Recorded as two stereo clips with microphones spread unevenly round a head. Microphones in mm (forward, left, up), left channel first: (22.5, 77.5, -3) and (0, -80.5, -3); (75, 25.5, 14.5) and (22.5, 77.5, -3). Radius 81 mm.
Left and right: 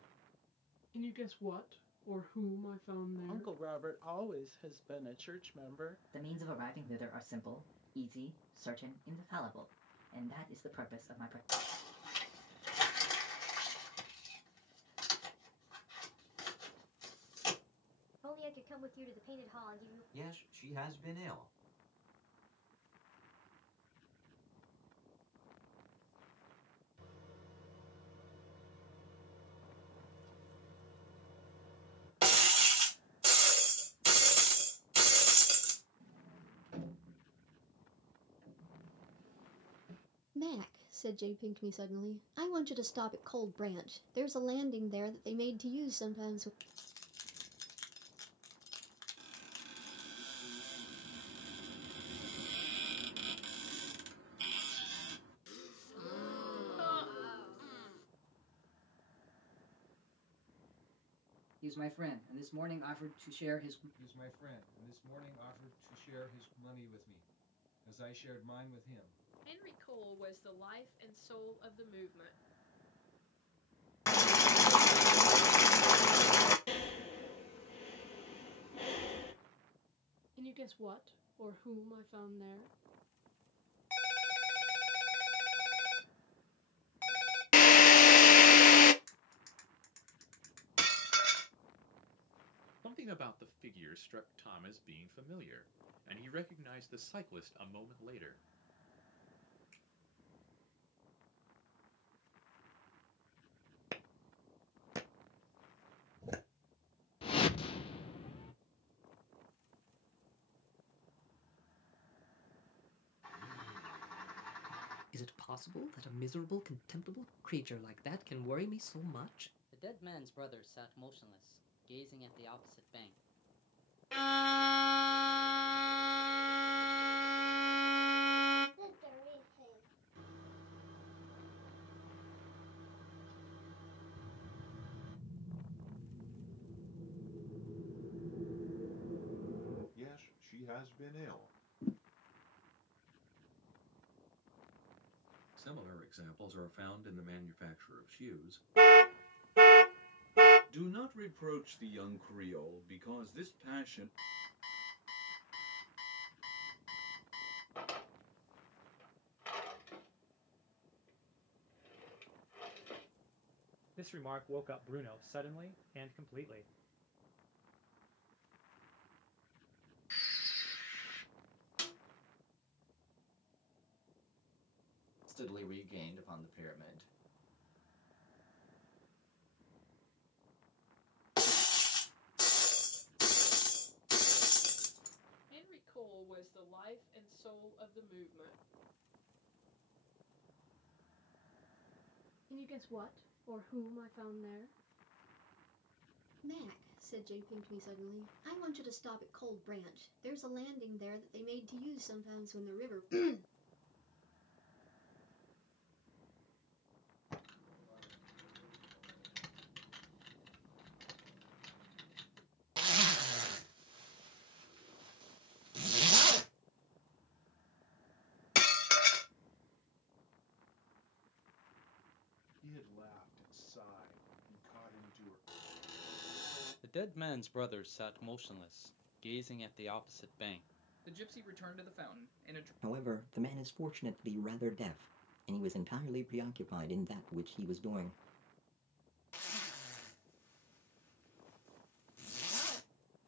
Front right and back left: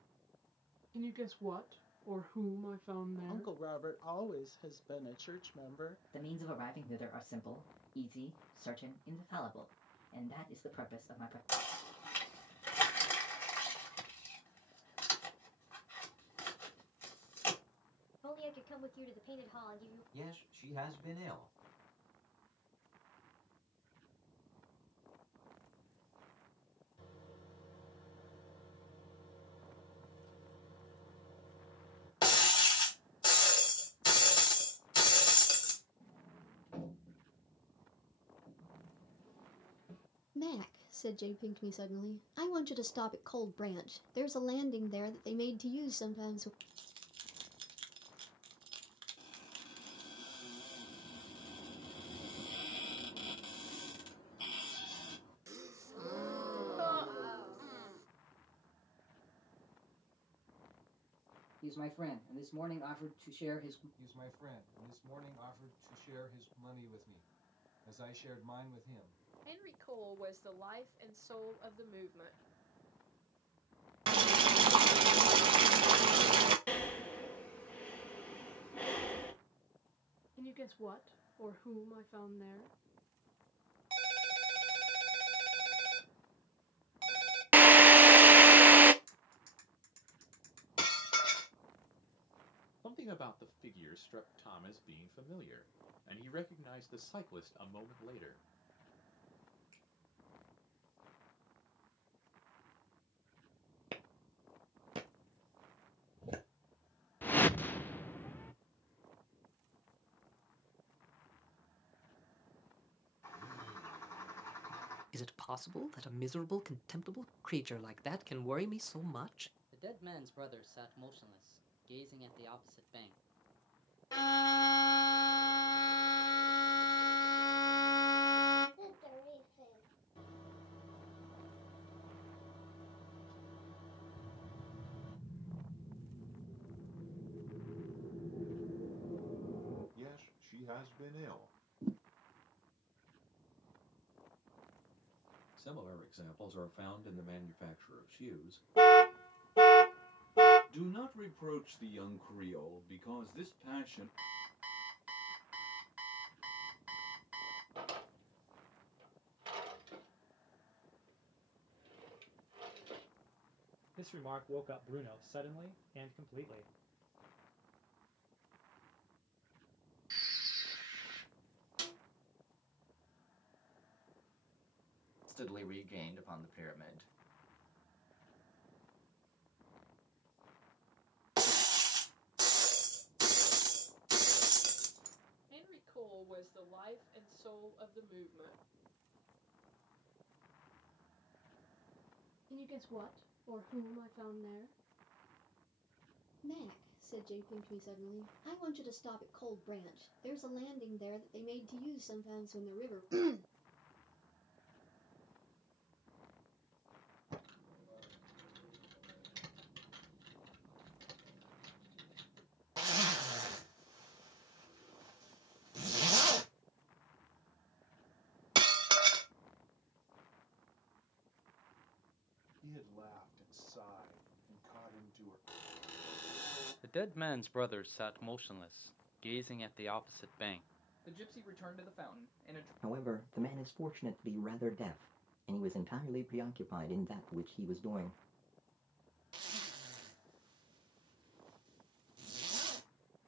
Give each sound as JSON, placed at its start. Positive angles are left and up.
{"t": 0.9, "sound": "a woman speaking", "azimuth_deg": 130, "distance_m": 1.3}
{"t": 3.3, "sound": "a woman speaking", "azimuth_deg": -15, "distance_m": 0.8}
{"t": 6.1, "sound": "a man speaking", "azimuth_deg": -35, "distance_m": 1.5}
{"t": 11.5, "sound": "knocking", "azimuth_deg": 15, "distance_m": 2.0}
{"t": 18.2, "sound": "a woman speaking", "azimuth_deg": -30, "distance_m": 1.4}
{"t": 20.1, "sound": "a man speaking", "azimuth_deg": -175, "distance_m": 2.0}
{"t": 27.0, "sound": "a microwave", "azimuth_deg": -65, "distance_m": 2.0}
{"t": 32.2, "sound": "breaking glass", "azimuth_deg": -45, "distance_m": 2.0}
{"t": 36.0, "sound": "a sliding door", "azimuth_deg": -125, "distance_m": 1.0}
{"t": 40.4, "sound": "a woman speaking", "azimuth_deg": -45, "distance_m": 0.6}
{"t": 46.6, "sound": "keys jangling", "azimuth_deg": 155, "distance_m": 0.6}
{"t": 49.2, "sound": "a squeak", "azimuth_deg": -85, "distance_m": 1.2}
{"t": 55.5, "sound": "a gasp", "azimuth_deg": 85, "distance_m": 0.6}
{"t": 61.6, "sound": "a man speaking", "azimuth_deg": -110, "distance_m": 1.1}
{"t": 64.0, "sound": "a man speaking", "azimuth_deg": 105, "distance_m": 2.5}
{"t": 69.5, "sound": "a woman speaking", "azimuth_deg": 95, "distance_m": 0.9}
{"t": 74.1, "sound": "boiling", "azimuth_deg": 155, "distance_m": 0.5}
{"t": 76.7, "sound": "breathing", "azimuth_deg": 25, "distance_m": 1.2}
{"t": 80.4, "sound": "a woman speaking", "azimuth_deg": -115, "distance_m": 0.7}
{"t": 83.9, "sound": "a ringtone", "azimuth_deg": 160, "distance_m": 0.9}
{"t": 87.5, "sound": "a drill", "azimuth_deg": 65, "distance_m": 0.6}
{"t": 89.1, "sound": "cutlery clinking", "azimuth_deg": 175, "distance_m": 1.8}
{"t": 90.8, "sound": "dishes clattering", "azimuth_deg": -90, "distance_m": 1.5}
{"t": 92.8, "sound": "a man speaking", "azimuth_deg": -90, "distance_m": 0.8}
{"t": 99.7, "sound": "a finger snap", "azimuth_deg": -175, "distance_m": 2.0}
{"t": 103.9, "sound": "a clap", "azimuth_deg": -170, "distance_m": 0.7}
{"t": 107.2, "sound": "a whoosh", "azimuth_deg": 25, "distance_m": 0.6}
{"t": 113.2, "sound": "a bird", "azimuth_deg": 0, "distance_m": 2.5}
{"t": 115.1, "sound": "a man speaking", "azimuth_deg": 50, "distance_m": 0.6}
{"t": 119.7, "sound": "a man speaking", "azimuth_deg": 145, "distance_m": 0.7}
{"t": 124.1, "sound": "a violin", "azimuth_deg": -5, "distance_m": 1.2}
{"t": 128.8, "sound": "a child speaking", "azimuth_deg": -55, "distance_m": 1.9}
{"t": 130.2, "sound": "a microwave", "azimuth_deg": -85, "distance_m": 1.5}
{"t": 134.2, "sound": "a whoosh", "azimuth_deg": -70, "distance_m": 2.5}
{"t": 139.9, "sound": "a man speaking", "azimuth_deg": 130, "distance_m": 0.9}
{"t": 141.8, "sound": "a thud", "azimuth_deg": 120, "distance_m": 0.7}
{"t": 145.6, "sound": "a man speaking", "azimuth_deg": -80, "distance_m": 1.9}
{"t": 148.8, "sound": "an alarm", "azimuth_deg": -65, "distance_m": 0.7}
{"t": 150.7, "sound": "a man speaking", "azimuth_deg": -90, "distance_m": 1.8}
{"t": 154.2, "sound": "an alarm clock", "azimuth_deg": 65, "distance_m": 1.2}
{"t": 157.8, "sound": "a drawer", "azimuth_deg": 160, "distance_m": 1.4}
{"t": 164.0, "sound": "a man speaking", "azimuth_deg": 180, "distance_m": 0.5}
{"t": 170.1, "sound": "a bird", "azimuth_deg": 160, "distance_m": 1.5}
{"t": 171.8, "sound": "a snare drum", "azimuth_deg": 165, "distance_m": 1.6}
{"t": 175.3, "sound": "a man speaking", "azimuth_deg": 25, "distance_m": 1.9}
{"t": 181.4, "sound": "breaking glass", "azimuth_deg": 135, "distance_m": 0.8}
{"t": 185.5, "sound": "a woman speaking", "azimuth_deg": 145, "distance_m": 1.6}
{"t": 192.5, "sound": "a woman speaking", "azimuth_deg": 180, "distance_m": 1.1}
{"t": 196.4, "sound": "a woman speaking", "azimuth_deg": -95, "distance_m": 1.4}
{"t": 203.1, "sound": "throat clearing", "azimuth_deg": 115, "distance_m": 0.7}
{"t": 207.3, "sound": "typing on a keyboard", "azimuth_deg": 170, "distance_m": 1.2}
{"t": 212.8, "sound": "a zipper", "azimuth_deg": -160, "distance_m": 0.8}
{"t": 218.6, "sound": "dishes clattering", "azimuth_deg": 120, "distance_m": 0.7}
{"t": 222.6, "sound": "a man speaking", "azimuth_deg": 100, "distance_m": 1.5}
{"t": 225.5, "sound": "a squeak", "azimuth_deg": 15, "distance_m": 1.9}
{"t": 226.8, "sound": "a man speaking", "azimuth_deg": 30, "distance_m": 0.6}
{"t": 231.1, "sound": "a man speaking", "azimuth_deg": -130, "distance_m": 1.0}
{"t": 232.8, "sound": "a man speaking", "azimuth_deg": -155, "distance_m": 0.8}
{"t": 239.3, "sound": "a zipper", "azimuth_deg": 155, "distance_m": 0.7}